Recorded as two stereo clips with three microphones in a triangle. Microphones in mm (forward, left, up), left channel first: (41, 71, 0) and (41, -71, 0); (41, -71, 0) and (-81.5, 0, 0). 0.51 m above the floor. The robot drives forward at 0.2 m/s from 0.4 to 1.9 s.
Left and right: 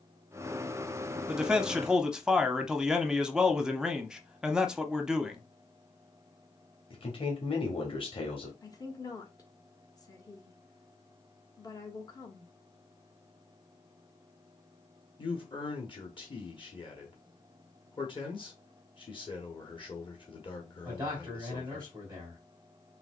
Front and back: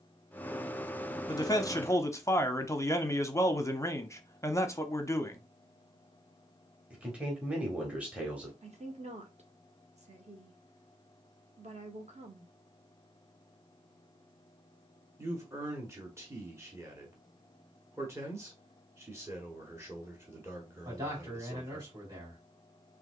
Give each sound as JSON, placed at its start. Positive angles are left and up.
{"t": 1.3, "sound": "a man speaking", "azimuth_deg": -10, "distance_m": 0.8}
{"t": 6.9, "sound": "a man speaking", "azimuth_deg": 75, "distance_m": 1.6}
{"t": 8.6, "sound": "a woman speaking", "azimuth_deg": 145, "distance_m": 1.5}
{"t": 15.2, "sound": "a man speaking", "azimuth_deg": 95, "distance_m": 1.1}
{"t": 20.9, "sound": "a man speaking", "azimuth_deg": -150, "distance_m": 3.0}